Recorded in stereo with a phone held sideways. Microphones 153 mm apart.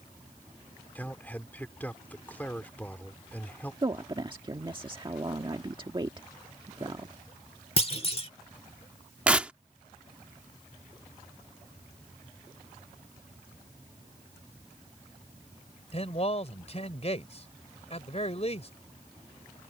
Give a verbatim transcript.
Count had picked up the claret bottle and helped... Go up and ask your missus how long I be to wait, Val. Ten walls and ten gates, at the very least.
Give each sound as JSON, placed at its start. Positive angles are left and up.
{"t": 0.9, "sound": "a man speaking", "side_deg": 10}
{"t": 3.8, "sound": "a woman speaking", "side_deg": -30}
{"t": 7.8, "sound": "a clunk", "side_deg": 40}
{"t": 9.3, "sound": "tearing paper", "side_deg": -10}
{"t": 15.9, "sound": "a man speaking", "side_deg": 45}